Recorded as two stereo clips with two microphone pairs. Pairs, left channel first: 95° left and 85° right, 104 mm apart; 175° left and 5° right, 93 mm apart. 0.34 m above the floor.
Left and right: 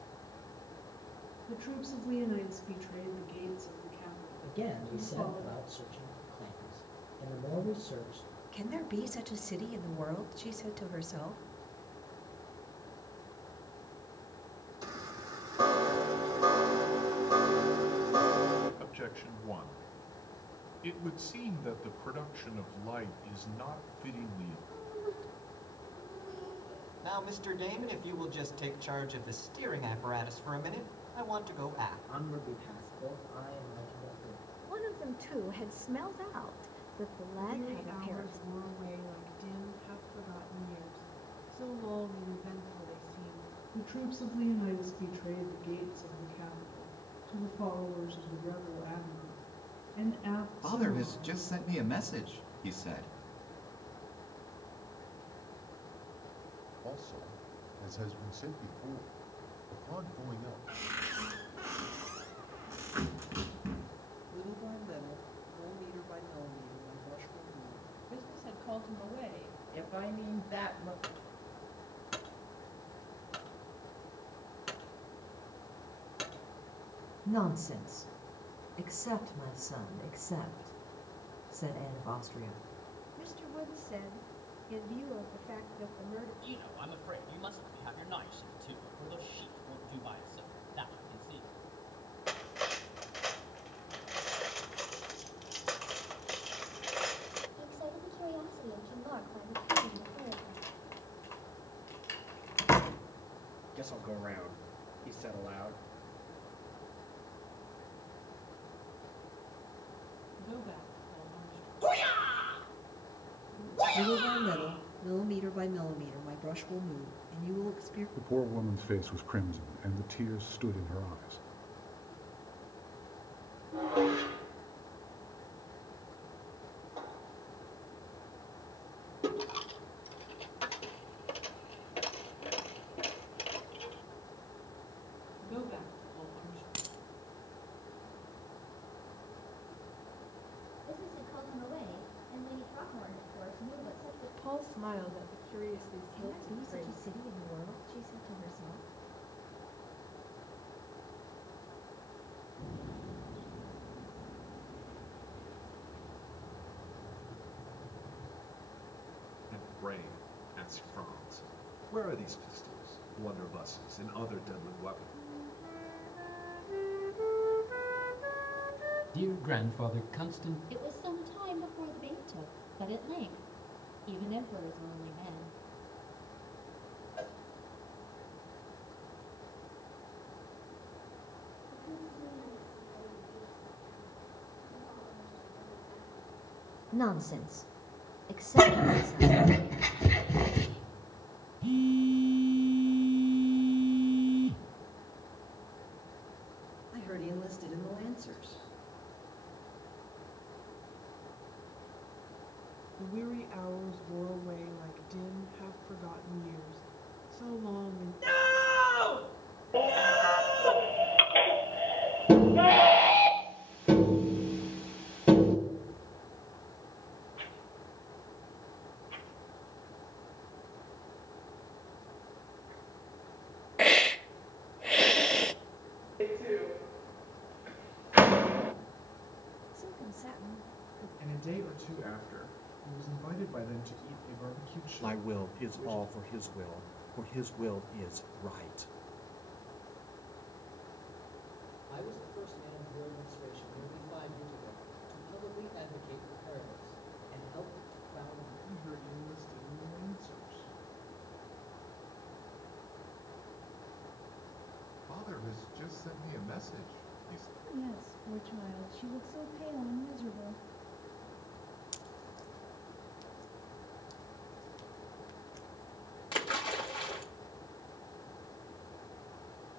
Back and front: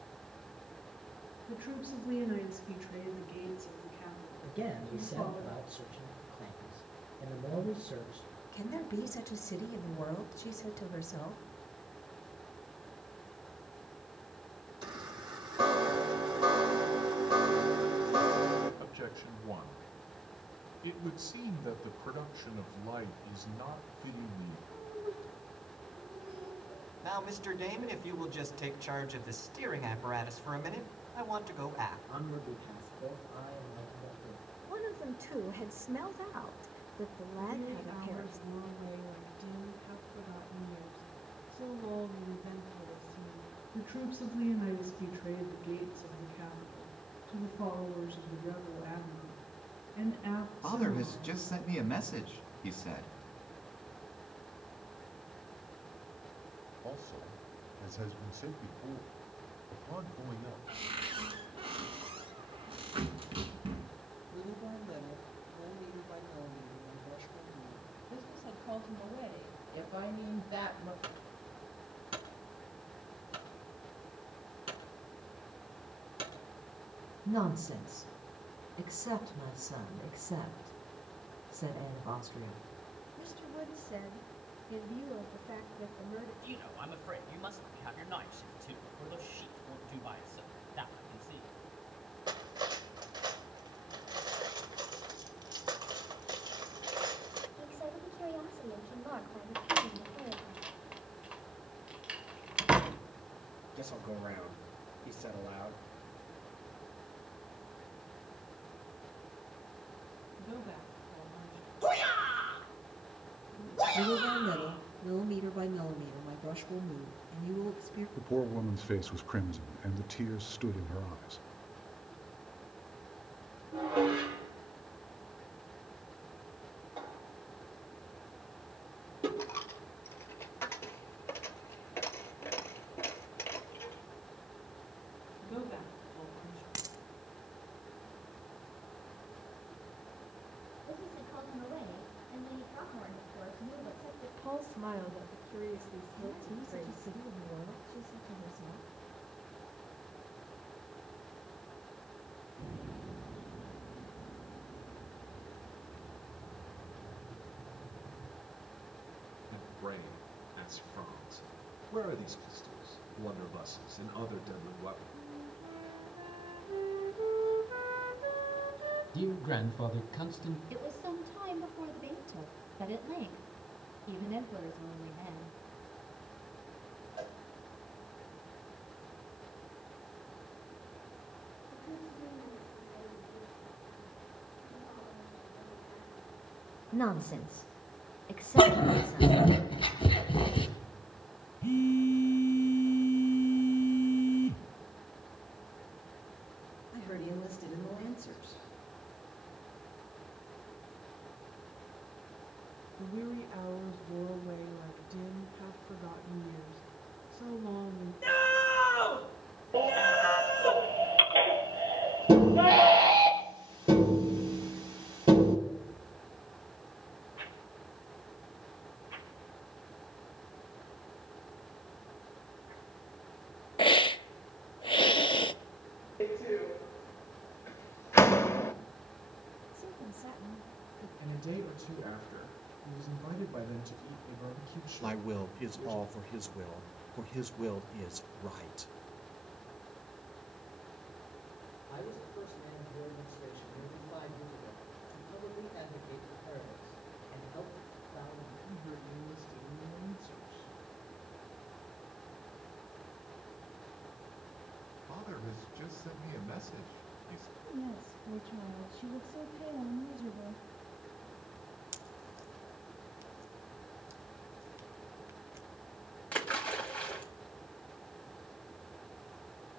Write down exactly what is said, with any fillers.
The troops of Leonidas betrayed the gates of the capital. Again, we set about searching for claims, and the more we searched... Can there be such a city in the world? She said to herself. Objection one. It would seem that the production of light is not fittingly... Now, Mister Damon, if you will just take charge of the steering apparatus for a minute, I want to go aft. Onward we passed, both I and my conductor. One of them, too, had smelled out that the lad had a pair of... wore away like dim, half-forgotten years. So long and eventful it seemed. The troops of Leonidas betrayed the gates of the capital to the followers of the rebel admiral. And Father has just sent me a message, he said. Also, as has been said before, upon going up... Little by little, millimeter by millimeter, and brush by board, business had called him away, if I mean that much. Nonsense. Accept, my son, accept, said Anne of Austria. Mister Woods said, in view of the fact that the murder... You know, I'm afraid you must let me have your night shift, too, for the sheet won't do by itself. That I can see. He excited the curiosity of King Mark by repeating the fireplace. Guess I'll go round, he said aloud. Go back, tell Marjorie. Little by little, millimeter by millimeter, my brush will move, and you will experience... The poor woman's face was crimson, and the tears stood in her eyes. Go back, tell Marjorie. Business had called him away, and Lady Throckmorton, of course, knew what such a... Paul smiled at the curiously stilted phrase. Can there be such a city in the world? She said to herself. And pray, asked Franz, where are these pistols, blunderbusses, and other deadly weapons? Dear grandfather Constant... It was some time before the bait took, but at length, even emperors are only men. The troops of Leonidas betrayed the gates of the capital to the followers of the rebel admiral. Nonsense. Accept my son. I heard he enlisted in the Lancers. The weary hours wore away like dim, half-forgotten years, so long and... No! Silk and satin. And a day or two after, he was invited by them to eat a barbecue chicken. My will is all for his will, for his will is right. I was the first man of your administration nearly five years ago to publicly advocate for paradise and help it to plow the... I heard you enlisted in the Lancers. Father has just sent me a message, he said. Yes, poor child. She looks so pale and miserable.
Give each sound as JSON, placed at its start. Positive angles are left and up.
{"t": 1.5, "sound": "a woman speaking", "azimuth_deg": 65, "distance_m": 7.0}
{"t": 4.4, "sound": "a man speaking", "azimuth_deg": 70, "distance_m": 5.0}
{"t": 8.5, "sound": "a woman speaking", "azimuth_deg": 175, "distance_m": 1.5}
{"t": 14.8, "sound": "a chime", "azimuth_deg": -35, "distance_m": 4.5}
{"t": 18.8, "sound": "a man speaking", "azimuth_deg": 20, "distance_m": 1.8}
{"t": 24.7, "sound": "laughter", "azimuth_deg": 10, "distance_m": 5.0}
{"t": 27.0, "sound": "a man speaking", "azimuth_deg": -50, "distance_m": 2.5}
{"t": 32.1, "sound": "a man speaking", "azimuth_deg": 20, "distance_m": 5.5}
{"t": 34.7, "sound": "a woman speaking", "azimuth_deg": -30, "distance_m": 1.1}
{"t": 37.4, "sound": "a woman speaking", "azimuth_deg": -10, "distance_m": 3.5}
{"t": 43.7, "sound": "a woman speaking", "azimuth_deg": 60, "distance_m": 7.5}
{"t": 50.6, "sound": "a man speaking", "azimuth_deg": 95, "distance_m": 2.5}
{"t": 56.8, "sound": "a man speaking", "azimuth_deg": -45, "distance_m": 1.4}
{"t": 60.7, "sound": "a cupboard door", "azimuth_deg": -25, "distance_m": 1.4}
{"t": 64.3, "sound": "a woman speaking", "azimuth_deg": -20, "distance_m": 5.0}
{"t": 68.1, "sound": "a woman speaking", "azimuth_deg": -5, "distance_m": 8.0}
{"t": 69.7, "sound": "a woman speaking", "azimuth_deg": 30, "distance_m": 5.5}
{"t": 71.0, "sound": "a clunk", "azimuth_deg": 0, "distance_m": 4.5}
{"t": 77.2, "sound": "a woman speaking", "azimuth_deg": 35, "distance_m": 3.5}
{"t": 83.2, "sound": "a woman speaking", "azimuth_deg": -10, "distance_m": 3.5}
{"t": 86.4, "sound": "a man speaking", "azimuth_deg": -65, "distance_m": 2.5}
{"t": 92.3, "sound": "cutlery clinking", "azimuth_deg": 0, "distance_m": 0.7}
{"t": 97.6, "sound": "a woman speaking", "azimuth_deg": -65, "distance_m": 2.0}
{"t": 99.5, "sound": "a door slam", "azimuth_deg": 60, "distance_m": 0.6}
{"t": 103.8, "sound": "a man speaking", "azimuth_deg": -10, "distance_m": 5.0}
{"t": 110.4, "sound": "a woman speaking", "azimuth_deg": 65, "distance_m": 7.0}
{"t": 111.8, "sound": "a shout", "azimuth_deg": 75, "distance_m": 5.5}
{"t": 113.9, "sound": "a woman speaking", "azimuth_deg": -5, "distance_m": 5.0}
{"t": 118.2, "sound": "a man speaking", "azimuth_deg": -95, "distance_m": 0.8}
{"t": 123.7, "sound": "dishes clattering", "azimuth_deg": -35, "distance_m": 5.0}
{"t": 129.4, "sound": "a dropped coin", "azimuth_deg": 110, "distance_m": 1.0}
{"t": 135.4, "sound": "a woman speaking", "azimuth_deg": 90, "distance_m": 9.5}
{"t": 136.8, "sound": "a dropped coin", "azimuth_deg": -55, "distance_m": 0.6}
{"t": 140.9, "sound": "a woman speaking", "azimuth_deg": 60, "distance_m": 5.0}
{"t": 144.4, "sound": "a woman speaking", "azimuth_deg": -30, "distance_m": 1.2}
{"t": 146.1, "sound": "a woman speaking", "azimuth_deg": 10, "distance_m": 1.5}
{"t": 152.6, "sound": "footsteps", "azimuth_deg": 50, "distance_m": 0.5}
{"t": 159.5, "sound": "a man speaking", "azimuth_deg": 25, "distance_m": 3.0}
{"t": 165.1, "sound": "a flute", "azimuth_deg": -25, "distance_m": 1.3}
{"t": 169.1, "sound": "a man speaking", "azimuth_deg": 140, "distance_m": 2.5}
{"t": 170.7, "sound": "a woman speaking", "azimuth_deg": -65, "distance_m": 4.5}
{"t": 177.2, "sound": "a cowbell", "azimuth_deg": 20, "distance_m": 6.5}
{"t": 181.7, "sound": "a woman speaking", "azimuth_deg": 110, "distance_m": 7.5}
{"t": 186.9, "sound": "a woman speaking", "azimuth_deg": 105, "distance_m": 1.2}
{"t": 188.6, "sound": "a dog barking", "azimuth_deg": 150, "distance_m": 1.9}
{"t": 191.6, "sound": "a phone buzzing", "azimuth_deg": -120, "distance_m": 0.6}
{"t": 196.9, "sound": "a man speaking", "azimuth_deg": 115, "distance_m": 3.0}
{"t": 203.0, "sound": "a woman speaking", "azimuth_deg": 5, "distance_m": 4.0}
{"t": 208.2, "sound": "a scream", "azimuth_deg": 120, "distance_m": 1.8}
{"t": 209.7, "sound": "a baby crying", "azimuth_deg": 30, "distance_m": 5.0}
{"t": 212.3, "sound": "tapping", "azimuth_deg": 15, "distance_m": 7.0}
{"t": 217.4, "sound": "a whoosh", "azimuth_deg": -45, "distance_m": 4.5}
{"t": 223.8, "sound": "a hiss", "azimuth_deg": 175, "distance_m": 0.5}
{"t": 226.2, "sound": "a door slam", "azimuth_deg": -145, "distance_m": 0.6}
{"t": 229.7, "sound": "a woman speaking", "azimuth_deg": 5, "distance_m": 4.5}
{"t": 231.2, "sound": "a man speaking", "azimuth_deg": 25, "distance_m": 5.0}
{"t": 235.0, "sound": "a man speaking", "azimuth_deg": 75, "distance_m": 0.8}
{"t": 241.9, "sound": "a man speaking", "azimuth_deg": 110, "distance_m": 10.0}
{"t": 248.7, "sound": "a man speaking", "azimuth_deg": 15, "distance_m": 5.0}
{"t": 255.1, "sound": "a man speaking", "azimuth_deg": 50, "distance_m": 3.5}
{"t": 257.6, "sound": "a woman speaking", "azimuth_deg": 0, "distance_m": 7.0}
{"t": 261.9, "sound": "a pop", "azimuth_deg": 50, "distance_m": 1.1}
{"t": 266.3, "sound": "a splash", "azimuth_deg": 100, "distance_m": 2.5}